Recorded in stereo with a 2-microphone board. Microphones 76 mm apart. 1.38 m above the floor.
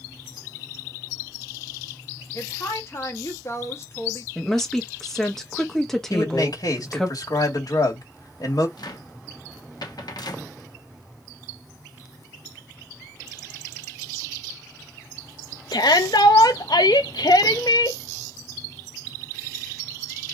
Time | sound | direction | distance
2.3 | a woman speaking | 40° left (ahead or behind) | 1.2 m
4.3 | a woman speaking | 5° left (ahead or behind) | 1.2 m
6.1 | a man speaking | 65° left (ahead or behind) | 2.0 m
8.8 | a cupboard door | 70° left (ahead or behind) | 0.9 m
15.7 | a shout | 75° left (ahead or behind) | 0.9 m